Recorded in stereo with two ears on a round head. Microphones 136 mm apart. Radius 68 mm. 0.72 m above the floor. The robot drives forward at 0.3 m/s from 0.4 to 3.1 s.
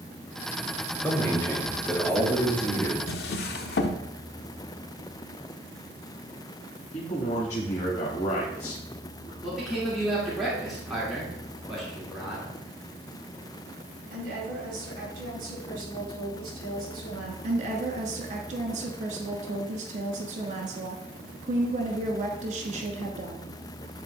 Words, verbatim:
Some maintain that all that is needed. People wanted to hear about rights. What became of you after breakfast, partner? Questioned Rod. And ever as Sir Ector and Sir Percival told these tales of Sir Lancelot, and ever as Sir Ector and Sir Percival told these tales of Sir Lancelot, Queen Guinevere wept as she should have done.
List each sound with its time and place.
1.0 s a man speaking: 15° left (ahead or behind), 1.6 m; by 3.0 s 10° left (ahead or behind), 2 m
3.1 s a drawer: 65° left (ahead or behind), 0.6 m; by 4.0 s 70° left (ahead or behind), 0.6 m
6.9 s a man speaking: 40° left (ahead or behind), 1.4 m
9.4 s a man speaking: centre (ahead or behind), 2 m
14.1 s a woman speaking: 60° right (ahead or behind), 3.5 m
17.4 s a woman speaking: 50° right (ahead or behind), 1.3 m